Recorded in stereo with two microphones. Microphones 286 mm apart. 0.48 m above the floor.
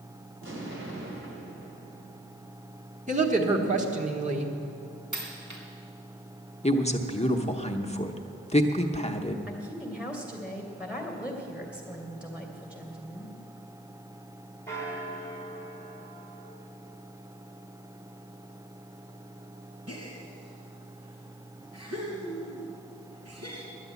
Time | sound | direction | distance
0.4 | an explosion | 45° right (ahead or behind) | 2.5 m
3.1 | a woman speaking | 25° right (ahead or behind) | 1.4 m
5.1 | a dropped coin | 85° right | 2.5 m
6.6 | a woman speaking | 20° left (ahead or behind) | 0.8 m
9.5 | a woman speaking | 5° right (ahead or behind) | 2.5 m
14.7 | a bell | 10° left (ahead or behind) | 1.8 m
19.9 | a gasp | 60° right (ahead or behind) | 3 m